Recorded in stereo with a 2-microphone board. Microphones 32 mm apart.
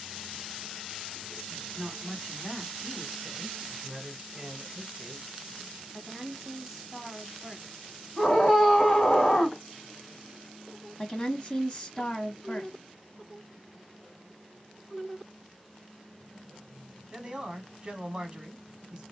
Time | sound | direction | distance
1.5 | a woman speaking | 30° left (ahead or behind) | 2 m
3.7 | a man speaking | 30° right (ahead or behind) | 1.5 m
5.9 | a woman speaking | 5° right (ahead or behind) | 1.3 m
8.2 | a scream | 25° left (ahead or behind) | 1.7 m
11.0 | a woman speaking | 20° left (ahead or behind) | 1.0 m
17.1 | a man speaking | 30° right (ahead or behind) | 1.3 m